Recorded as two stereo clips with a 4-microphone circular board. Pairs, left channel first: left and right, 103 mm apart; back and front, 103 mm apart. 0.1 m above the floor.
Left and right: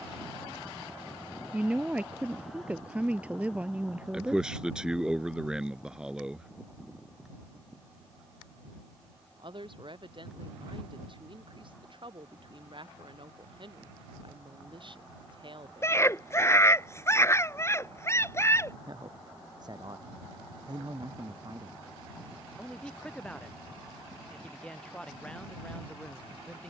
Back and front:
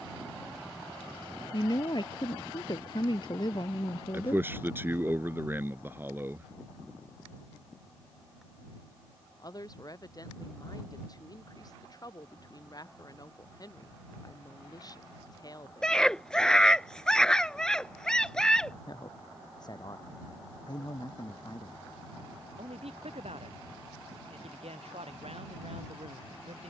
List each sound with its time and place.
1.5 s a woman speaking: 165° right
4.1 s a man speaking: 20° right
9.4 s a woman speaking: 130° right
15.8 s a scream: 105° left
18.9 s a man speaking: 135° right
22.6 s a man speaking: 10° left